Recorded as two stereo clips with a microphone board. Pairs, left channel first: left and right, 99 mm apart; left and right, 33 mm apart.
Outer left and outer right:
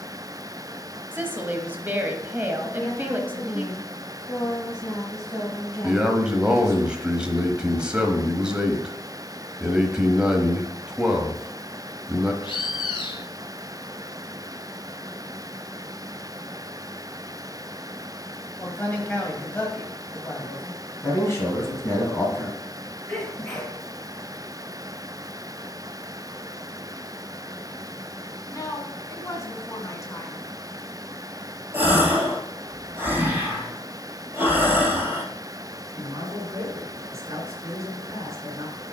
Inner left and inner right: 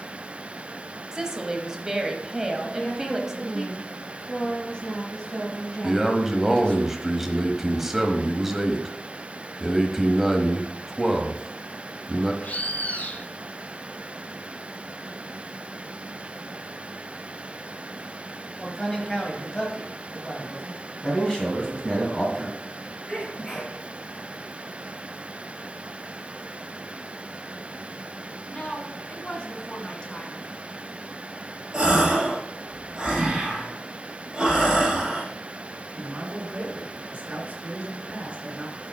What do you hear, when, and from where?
1.1 s a woman speaking: 20° right (ahead or behind), 1.0 m
2.6 s a woman speaking: 30° left (ahead or behind), 1.2 m
5.8 s a man speaking: 10° right (ahead or behind), 0.9 m
12.4 s a bird: 55° left (ahead or behind), 0.5 m
18.6 s a man speaking: 20° left (ahead or behind), 1.7 m
21.0 s a man speaking: 30° left (ahead or behind), 1.9 m
23.1 s a sneeze: 25° left (ahead or behind), 4 m
28.5 s a woman speaking: 35° left (ahead or behind), 1.6 m
31.7 s a gasp: 20° right (ahead or behind), 2.5 m
36.0 s a man speaking: 35° right (ahead or behind), 3 m